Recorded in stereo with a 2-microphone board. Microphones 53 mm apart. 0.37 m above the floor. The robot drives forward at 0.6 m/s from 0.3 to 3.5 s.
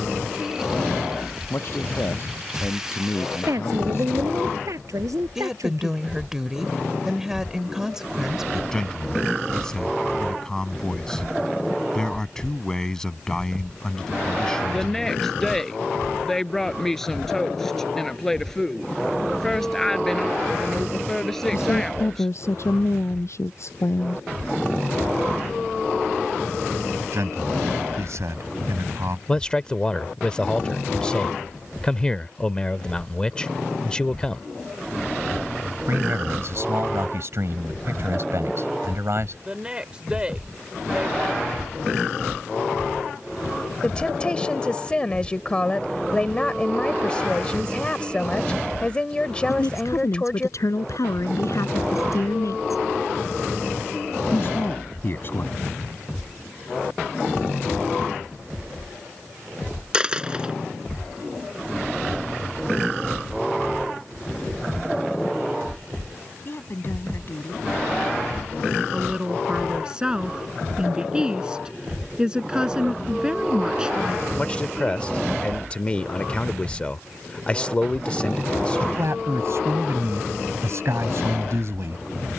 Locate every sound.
1.5 s a man speaking: 50° left (ahead or behind); by 4.3 s 55° left (ahead or behind)
3.5 s a woman speaking: 80° right
5.3 s a woman speaking: 10° right (ahead or behind)
8.7 s a man speaking: 10° left (ahead or behind)
14.7 s a woman speaking: 5° left (ahead or behind)
21.5 s a woman speaking: 60° left (ahead or behind)
27.1 s a man speaking: 65° right (ahead or behind)
29.3 s a man speaking: 15° left (ahead or behind)
35.9 s a man speaking: 55° right (ahead or behind)
39.5 s a woman speaking: 20° right (ahead or behind)
43.8 s a woman speaking: 20° left (ahead or behind)
49.5 s a woman speaking: 75° left (ahead or behind)
54.3 s a man speaking: 45° left (ahead or behind)
59.9 s a dropped coin: 20° right (ahead or behind)
66.5 s a woman speaking: 45° left (ahead or behind)
68.9 s a woman speaking: 15° right (ahead or behind)
74.4 s a man speaking: 20° left (ahead or behind)
78.8 s a man speaking: 60° right (ahead or behind)